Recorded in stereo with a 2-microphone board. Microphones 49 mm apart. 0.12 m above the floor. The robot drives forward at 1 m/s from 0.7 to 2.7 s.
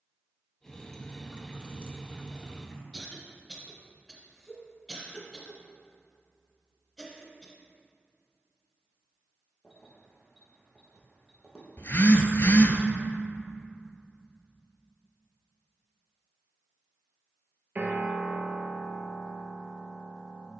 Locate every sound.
0.6 s dripping: 10° left (ahead or behind), 1.4 m; by 2.8 s 15° left (ahead or behind), 1.1 m
2.9 s a cough: 10° left (ahead or behind), 1.1 m
9.6 s keys jangling: 5° left (ahead or behind), 2.5 m
11.8 s a phone buzzing: 55° left (ahead or behind), 0.6 m
17.8 s a piano: 35° right (ahead or behind), 0.9 m